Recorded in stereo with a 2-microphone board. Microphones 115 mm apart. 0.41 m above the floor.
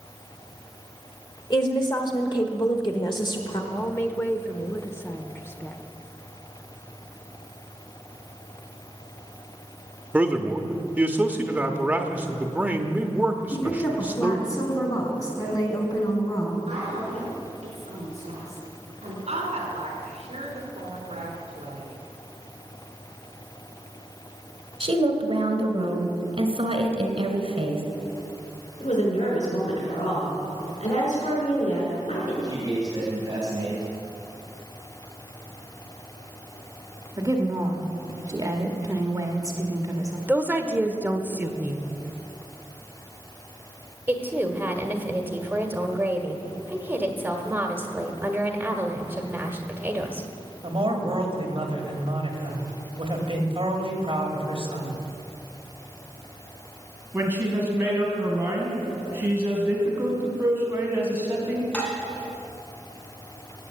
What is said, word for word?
Is Miss Osmond capable of giving us a surprise? I'll make way for me with a sign of respect. Furthermore, the associated apparatus of the brain may work especially slowly. Flat silver locks that lay open on the rock. She looked round the room and saw it in every face. It was a nervous moment for all. And as for Amelia, I think she gave something fascinating. Forgive me all, she added, turning away and speaking for herself. Those ideas don't suit me. It too had an affinity for its own gravy, and hid itself modestly under an avalanche of mashed potatoes. A more worldly mother than Monica would have been thoroughly proud of her son. When she has made up her mind, she's as difficult to persuade as a setting.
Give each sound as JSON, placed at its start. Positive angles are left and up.
{"t": 1.5, "sound": "a woman speaking", "side_deg": 40, "distance_m": 1.5}
{"t": 3.7, "sound": "a woman speaking", "side_deg": 20, "distance_m": 0.9}
{"t": 10.1, "sound": "a man speaking", "side_deg": -15, "distance_m": 1.0}
{"t": 13.5, "sound": "a woman speaking", "side_deg": 30, "distance_m": 3.0}
{"t": 16.7, "sound": "a woman speaking", "side_deg": -65, "distance_m": 4.0}
{"t": 19.3, "sound": "a woman speaking", "side_deg": -60, "distance_m": 4.0}
{"t": 24.8, "sound": "a woman speaking", "side_deg": -50, "distance_m": 1.9}
{"t": 28.8, "sound": "a woman speaking", "side_deg": 75, "distance_m": 6.0}
{"t": 32.4, "sound": "a man speaking", "side_deg": -35, "distance_m": 3.0}
{"t": 37.2, "sound": "a woman speaking", "side_deg": -30, "distance_m": 1.4}
{"t": 40.3, "sound": "a woman speaking", "side_deg": -15, "distance_m": 1.0}
{"t": 44.1, "sound": "a woman speaking", "side_deg": -15, "distance_m": 1.4}
{"t": 50.6, "sound": "a man speaking", "side_deg": -45, "distance_m": 2.5}
{"t": 57.1, "sound": "a woman speaking", "side_deg": -20, "distance_m": 3.5}
{"t": 61.7, "sound": "dishes clattering", "side_deg": 10, "distance_m": 3.0}